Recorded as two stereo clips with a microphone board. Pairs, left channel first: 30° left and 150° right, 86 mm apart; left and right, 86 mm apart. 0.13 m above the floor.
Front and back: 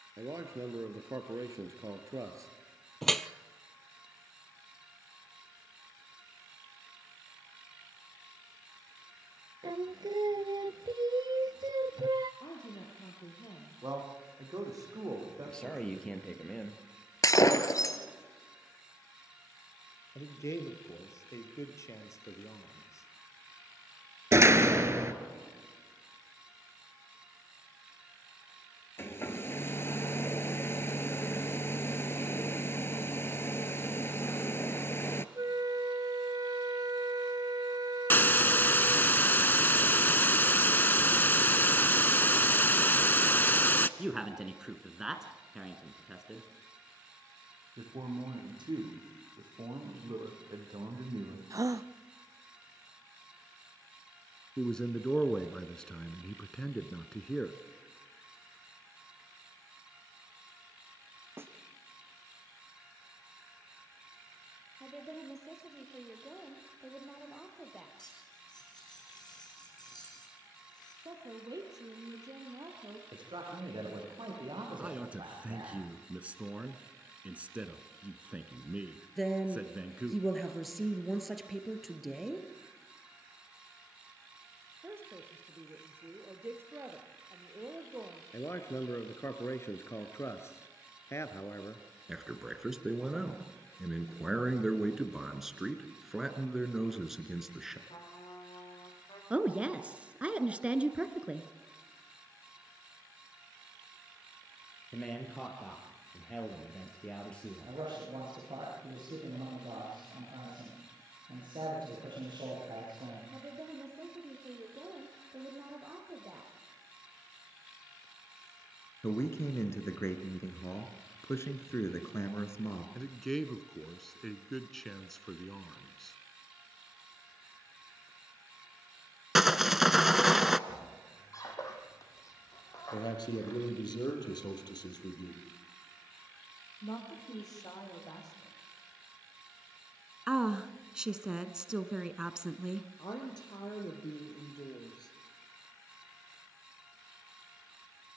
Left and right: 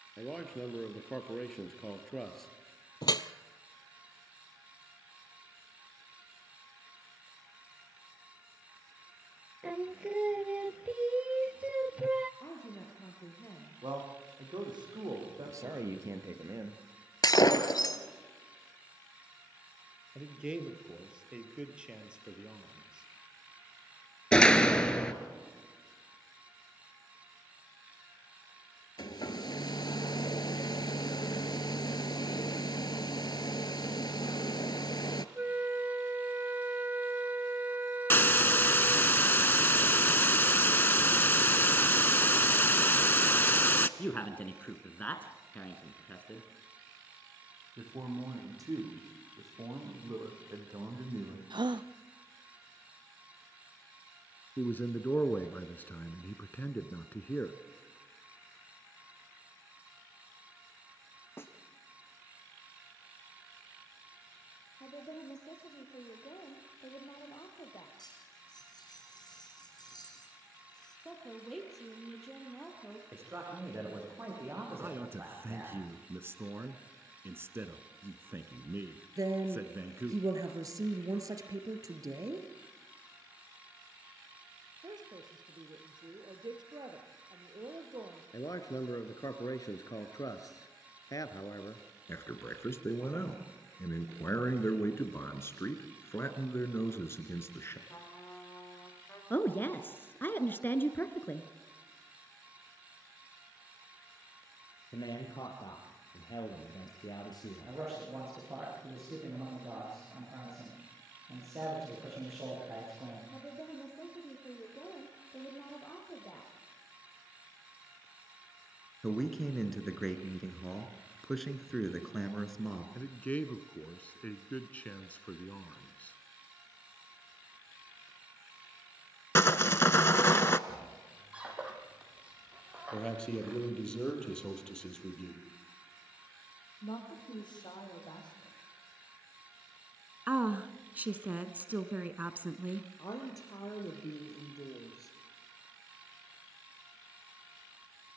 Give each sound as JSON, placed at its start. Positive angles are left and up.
{"t": 0.2, "sound": "a man speaking", "azimuth_deg": 175, "distance_m": 2.0}
{"t": 3.0, "sound": "dripping", "azimuth_deg": 115, "distance_m": 0.8}
{"t": 9.6, "sound": "singing", "azimuth_deg": -165, "distance_m": 0.7}
{"t": 12.4, "sound": "a woman speaking", "azimuth_deg": 35, "distance_m": 3.5}
{"t": 13.8, "sound": "a man speaking", "azimuth_deg": -110, "distance_m": 7.0}
{"t": 15.4, "sound": "a man speaking", "azimuth_deg": -50, "distance_m": 2.5}
{"t": 17.2, "sound": "breaking glass", "azimuth_deg": 65, "distance_m": 1.4}
{"t": 20.1, "sound": "a man speaking", "azimuth_deg": -15, "distance_m": 2.5}
{"t": 24.3, "sound": "a door slam", "azimuth_deg": 165, "distance_m": 1.4}
{"t": 29.0, "sound": "a hair dryer", "azimuth_deg": 85, "distance_m": 0.9}
{"t": 35.4, "sound": "a flute", "azimuth_deg": -150, "distance_m": 0.8}
{"t": 38.1, "sound": "a hiss", "azimuth_deg": 60, "distance_m": 0.6}
{"t": 44.0, "sound": "a man speaking", "azimuth_deg": 135, "distance_m": 1.6}
{"t": 47.8, "sound": "a man speaking", "azimuth_deg": -135, "distance_m": 6.0}
{"t": 51.5, "sound": "a gasp", "azimuth_deg": -105, "distance_m": 0.9}
{"t": 54.6, "sound": "a man speaking", "azimuth_deg": 95, "distance_m": 1.1}
{"t": 61.4, "sound": "a snare drum", "azimuth_deg": 150, "distance_m": 2.0}
{"t": 64.8, "sound": "a woman speaking", "azimuth_deg": 115, "distance_m": 3.5}
{"t": 68.0, "sound": "cutlery clinking", "azimuth_deg": 60, "distance_m": 5.5}
{"t": 71.0, "sound": "a woman speaking", "azimuth_deg": 180, "distance_m": 3.0}
{"t": 73.1, "sound": "a man speaking", "azimuth_deg": -150, "distance_m": 6.0}
{"t": 74.8, "sound": "a man speaking", "azimuth_deg": -95, "distance_m": 1.5}
{"t": 79.2, "sound": "a woman speaking", "azimuth_deg": -60, "distance_m": 2.0}
{"t": 84.8, "sound": "a woman speaking", "azimuth_deg": -90, "distance_m": 3.0}
{"t": 88.3, "sound": "a man speaking", "azimuth_deg": 75, "distance_m": 1.8}
{"t": 92.1, "sound": "a man speaking", "azimuth_deg": 125, "distance_m": 1.9}
{"t": 97.9, "sound": "a trumpet", "azimuth_deg": 30, "distance_m": 9.0}
{"t": 99.3, "sound": "a woman speaking", "azimuth_deg": 145, "distance_m": 1.4}
{"t": 104.9, "sound": "a man speaking", "azimuth_deg": 105, "distance_m": 3.0}
{"t": 107.6, "sound": "a man speaking", "azimuth_deg": -140, "distance_m": 10.0}
{"t": 113.3, "sound": "a woman speaking", "azimuth_deg": 160, "distance_m": 3.5}
{"t": 119.0, "sound": "a man speaking", "azimuth_deg": 0, "distance_m": 2.0}
{"t": 123.0, "sound": "a man speaking", "azimuth_deg": 110, "distance_m": 1.1}
{"t": 129.3, "sound": "sawing", "azimuth_deg": 125, "distance_m": 0.7}
{"t": 130.7, "sound": "a squeak", "azimuth_deg": -15, "distance_m": 3.5}
{"t": 132.9, "sound": "a man speaking", "azimuth_deg": 10, "distance_m": 4.5}
{"t": 136.8, "sound": "a woman speaking", "azimuth_deg": 70, "distance_m": 7.0}
{"t": 140.3, "sound": "a woman speaking", "azimuth_deg": -85, "distance_m": 1.0}
{"t": 143.0, "sound": "a woman speaking", "azimuth_deg": 55, "distance_m": 3.5}